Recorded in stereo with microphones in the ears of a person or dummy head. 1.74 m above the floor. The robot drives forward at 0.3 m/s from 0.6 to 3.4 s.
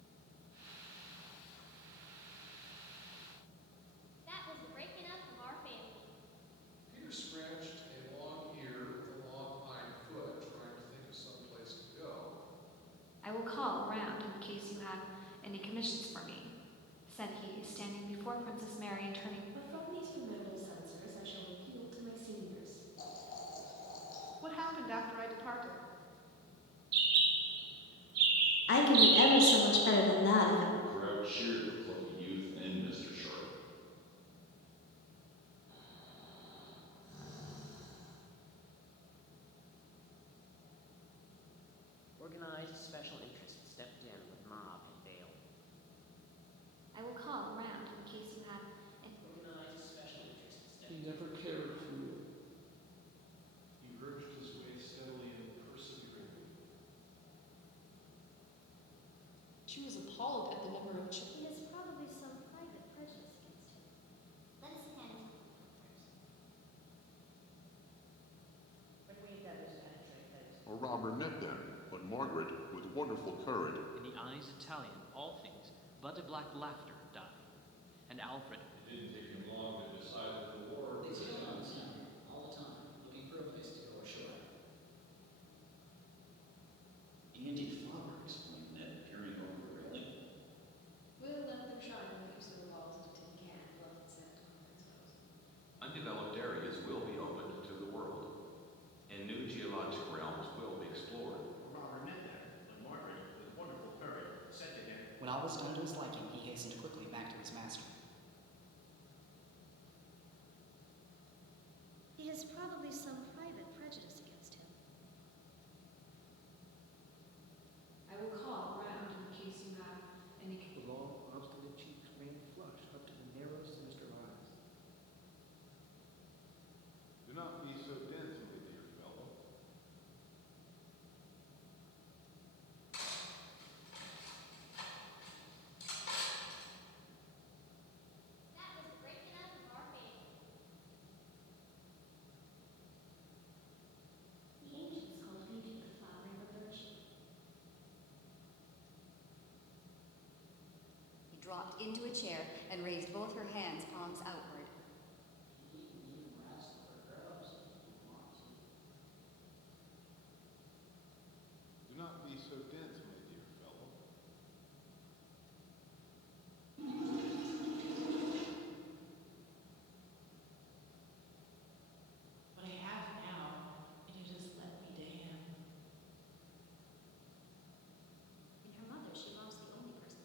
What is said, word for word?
That was the breaking up of our family. Peter scratched a long ear with a long hind foot, trying to think of some place to go. I will call around in case you have any commissions for me, said he, standing before Princess Mary and turning. But from these formidable censors I shall appeal to my seniors. What happened after I departed? I can be ever so much better than that. The crowd cheered the plucky youth and Mister Sharp. Organized special interests stepped in with mob and bail. I will call around in case you have an organized special interests stepped in. He never cared for you. He urged his way steadily and perseveringly. She was appalled at the number of children. He has probably some private prejudice against her. Let us hand him first. When we endeavored to penetrate those. A robber met them. But Margaret, with wonderful courage. In the eyes of Italian, all things but a black laughter died. And Alfred. It didn't take him long to decide that the war. These young on town all the time, looking for a place to go ashore. Andy Faber explained that peering over the railing. We'll let them try and fix the walls of a tin can left and sent to Conference. Undeveloped areas will be opened to the world, and new geological realms will be explored. Robert met there, when Margaret, with wonderful courage, said to him, when all was done to his liking, he hastened quickly back to his master. He has probably some private prejudice against him. I will call around in case you have any. The long, obstinate cheeks ran flushed up to the narrow, sinister eyes. Do not be so dense, my dear fellow. That was the breaking up of our family. The ancients called beauty the flowering of virtue. He dropped into a chair and raised both her hands, palms outward. Do not be so dense, my dear fellow. What I have now, and you just let me to him. In her mother, she loves the only person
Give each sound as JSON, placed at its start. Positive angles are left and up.
{"t": 4.3, "sound": "a woman speaking", "side_deg": 10, "distance_m": 1.5}
{"t": 6.9, "sound": "a man speaking", "side_deg": 5, "distance_m": 3.5}
{"t": 13.2, "sound": "a woman speaking", "side_deg": 5, "distance_m": 1.2}
{"t": 19.5, "sound": "a woman speaking", "side_deg": -75, "distance_m": 2.0}
{"t": 23.0, "sound": "boiling", "side_deg": 50, "distance_m": 1.5}
{"t": 24.4, "sound": "a woman speaking", "side_deg": 0, "distance_m": 0.6}
{"t": 26.9, "sound": "a bird", "side_deg": -60, "distance_m": 1.0}
{"t": 28.7, "sound": "a woman speaking", "side_deg": 70, "distance_m": 1.5}
{"t": 30.7, "sound": "a man speaking", "side_deg": 0, "distance_m": 1.7}
{"t": 35.7, "sound": "snoring", "side_deg": 15, "distance_m": 1.7}
{"t": 42.2, "sound": "a man speaking", "side_deg": 15, "distance_m": 0.7}
{"t": 46.9, "sound": "a woman speaking", "side_deg": -25, "distance_m": 1.0}
{"t": 49.2, "sound": "a man speaking", "side_deg": 60, "distance_m": 3.0}
{"t": 50.9, "sound": "a woman speaking", "side_deg": -20, "distance_m": 0.7}
{"t": 53.8, "sound": "a man speaking", "side_deg": -40, "distance_m": 1.7}
{"t": 59.7, "sound": "a woman speaking", "side_deg": 45, "distance_m": 1.4}
{"t": 61.3, "sound": "a woman speaking", "side_deg": 40, "distance_m": 1.0}
{"t": 64.6, "sound": "a woman speaking", "side_deg": -5, "distance_m": 1.2}
{"t": 69.1, "sound": "a man speaking", "side_deg": -20, "distance_m": 0.7}
{"t": 70.7, "sound": "a man speaking", "side_deg": 25, "distance_m": 0.8}
{"t": 74.0, "sound": "a man speaking", "side_deg": 0, "distance_m": 0.5}
{"t": 78.7, "sound": "a man speaking", "side_deg": -85, "distance_m": 2.5}
{"t": 81.0, "sound": "a man speaking", "side_deg": -85, "distance_m": 2.5}
{"t": 87.3, "sound": "a man speaking", "side_deg": -45, "distance_m": 2.5}
{"t": 91.2, "sound": "a woman speaking", "side_deg": 65, "distance_m": 3.0}
{"t": 95.8, "sound": "a man speaking", "side_deg": 5, "distance_m": 2.0}
{"t": 101.6, "sound": "a man speaking", "side_deg": 50, "distance_m": 1.8}
{"t": 105.2, "sound": "a man speaking", "side_deg": -25, "distance_m": 1.1}
{"t": 112.2, "sound": "a woman speaking", "side_deg": -60, "distance_m": 0.9}
{"t": 118.1, "sound": "a woman speaking", "side_deg": 5, "distance_m": 1.7}
{"t": 120.8, "sound": "a man speaking", "side_deg": -45, "distance_m": 0.9}
{"t": 127.3, "sound": "a man speaking", "side_deg": 30, "distance_m": 1.2}
{"t": 132.9, "sound": "cutlery clinking", "side_deg": 75, "distance_m": 3.5}
{"t": 138.5, "sound": "a woman speaking", "side_deg": 20, "distance_m": 3.0}
{"t": 144.6, "sound": "a woman speaking", "side_deg": -15, "distance_m": 1.8}
{"t": 151.3, "sound": "a woman speaking", "side_deg": 20, "distance_m": 1.0}
{"t": 155.5, "sound": "a man speaking", "side_deg": -25, "distance_m": 3.5}
{"t": 161.9, "sound": "a man speaking", "side_deg": 35, "distance_m": 1.0}
{"t": 166.8, "sound": "a splash", "side_deg": -35, "distance_m": 2.0}
{"t": 172.6, "sound": "a woman speaking", "side_deg": -60, "distance_m": 1.9}
{"t": 178.6, "sound": "a woman speaking", "side_deg": 85, "distance_m": 1.0}